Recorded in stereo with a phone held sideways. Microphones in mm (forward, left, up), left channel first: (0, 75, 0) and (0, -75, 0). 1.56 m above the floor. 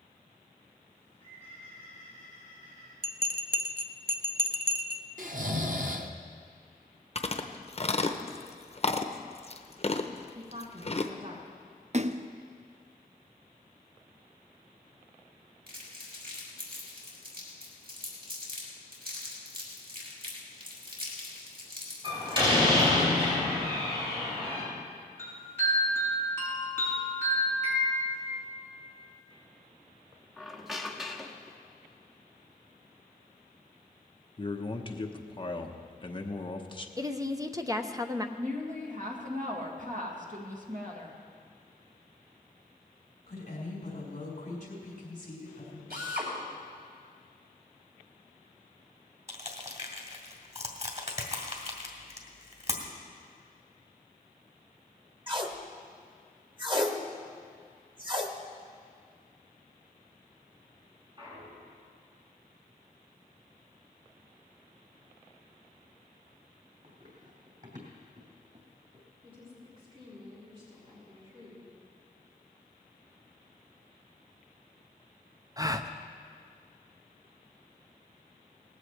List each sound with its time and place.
0.9 s a bird: 40° right (ahead or behind), 6 m
3.0 s a bell: 65° right (ahead or behind), 0.6 m
5.2 s snoring: 55° right (ahead or behind), 0.8 m
7.2 s chewing: 40° left (ahead or behind), 0.7 m
10.3 s a woman speaking: 60° right (ahead or behind), 3 m
11.9 s a splash: 45° right (ahead or behind), 0.5 m
15.7 s crumpling: 70° right (ahead or behind), 4.5 m
22.0 s a door slam: 35° right (ahead or behind), 6 m
25.2 s a chime: 15° left (ahead or behind), 6.5 m
30.4 s a squeak: centre (ahead or behind), 1.1 m
34.4 s a man speaking: 30° left (ahead or behind), 1.0 m
37.0 s a woman speaking: 20° right (ahead or behind), 0.8 m
38.4 s a woman speaking: 55° right (ahead or behind), 2 m
43.3 s a woman speaking: 60° left (ahead or behind), 5 m
45.9 s a drill: 70° right (ahead or behind), 3 m
49.3 s crushing: 45° right (ahead or behind), 2 m
55.3 s tape being pulled: 30° right (ahead or behind), 1.0 m
61.2 s a clunk: 30° right (ahead or behind), 3 m
66.8 s running footsteps: 60° right (ahead or behind), 3.5 m; by 69.0 s 35° right (ahead or behind), 2 m
69.2 s a woman speaking: 35° right (ahead or behind), 4.5 m
75.6 s a gasp: 25° right (ahead or behind), 0.6 m